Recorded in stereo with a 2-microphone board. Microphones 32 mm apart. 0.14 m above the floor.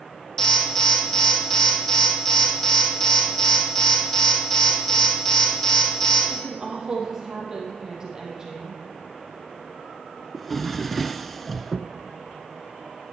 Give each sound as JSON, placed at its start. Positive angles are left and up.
{"t": 0.4, "sound": "an alarm", "side_deg": 15, "distance_m": 3.5}
{"t": 6.3, "sound": "a woman speaking", "side_deg": -25, "distance_m": 4.5}
{"t": 10.3, "sound": "a drawer", "side_deg": 5, "distance_m": 0.6}